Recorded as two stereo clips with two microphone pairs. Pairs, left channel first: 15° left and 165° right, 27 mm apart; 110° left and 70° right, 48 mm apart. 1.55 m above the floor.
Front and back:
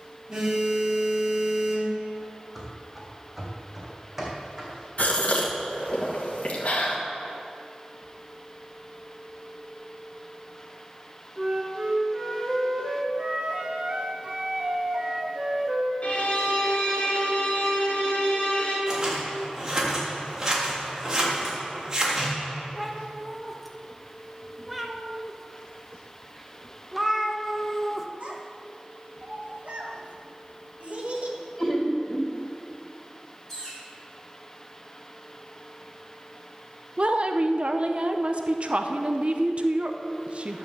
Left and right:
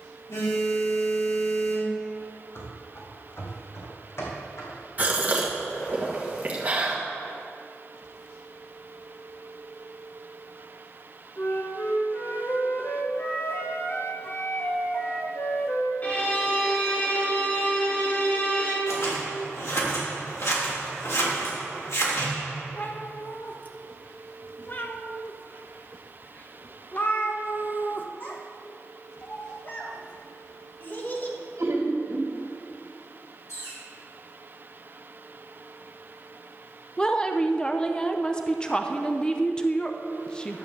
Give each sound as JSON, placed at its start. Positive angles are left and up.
{"t": 0.3, "sound": "a phone buzzing", "azimuth_deg": 135, "distance_m": 2.5}
{"t": 2.5, "sound": "running footsteps", "azimuth_deg": 115, "distance_m": 2.5}
{"t": 5.0, "sound": "a gasp", "azimuth_deg": -15, "distance_m": 1.7}
{"t": 11.4, "sound": "a flute", "azimuth_deg": 145, "distance_m": 1.5}
{"t": 16.0, "sound": "a violin", "azimuth_deg": 55, "distance_m": 2.0}
{"t": 18.9, "sound": "scissors", "azimuth_deg": 130, "distance_m": 3.0}
{"t": 22.8, "sound": "a cat meowing", "azimuth_deg": 110, "distance_m": 0.8}
{"t": 28.2, "sound": "a child speaking", "azimuth_deg": 160, "distance_m": 2.0}
{"t": 31.6, "sound": "laughter", "azimuth_deg": -60, "distance_m": 2.0}
{"t": 33.5, "sound": "a bird", "azimuth_deg": 100, "distance_m": 3.5}
{"t": 37.0, "sound": "a woman speaking", "azimuth_deg": 180, "distance_m": 0.6}